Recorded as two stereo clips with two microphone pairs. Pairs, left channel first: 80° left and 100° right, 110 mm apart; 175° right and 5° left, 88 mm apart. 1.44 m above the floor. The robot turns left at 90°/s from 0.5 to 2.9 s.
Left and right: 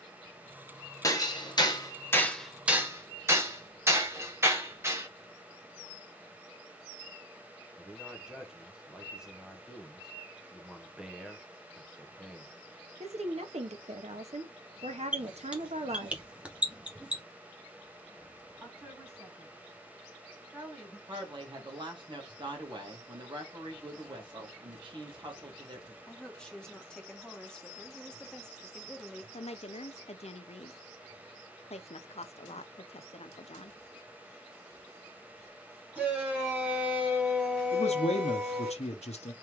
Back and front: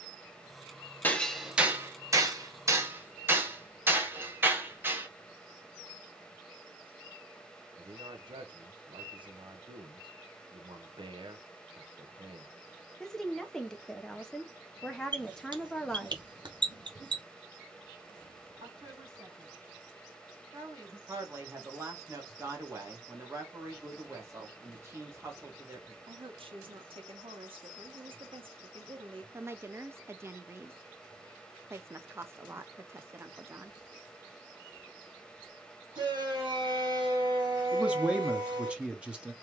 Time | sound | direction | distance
1.0 | hammering | 120° left | 0.9 m
7.8 | a man speaking | 15° right | 0.9 m
13.0 | a woman speaking | 90° right | 0.8 m
15.1 | a squeak | 20° right | 0.8 m
18.6 | a woman speaking | 20° right | 2.5 m
21.1 | a woman speaking | 55° right | 1.7 m
26.1 | a woman speaking | straight ahead | 1.3 m
29.3 | a woman speaking | 65° left | 0.5 m
36.0 | a shout | 20° right | 2.5 m
37.7 | a man speaking | 80° left | 0.7 m